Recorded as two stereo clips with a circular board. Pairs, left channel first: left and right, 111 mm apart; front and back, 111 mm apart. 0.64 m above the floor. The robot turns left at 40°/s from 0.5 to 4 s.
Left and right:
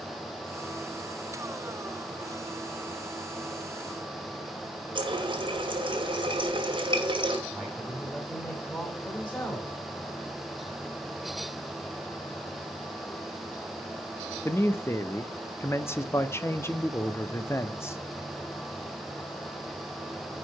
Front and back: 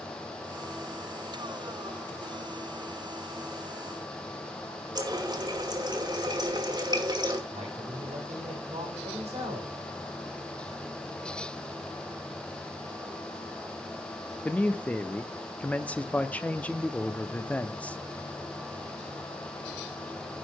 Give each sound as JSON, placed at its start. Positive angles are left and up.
{"t": 5.0, "sound": "a running tap", "azimuth_deg": -130, "distance_m": 1.1}
{"t": 7.5, "sound": "a man speaking", "azimuth_deg": 165, "distance_m": 4.5}
{"t": 14.4, "sound": "a man speaking", "azimuth_deg": 60, "distance_m": 0.5}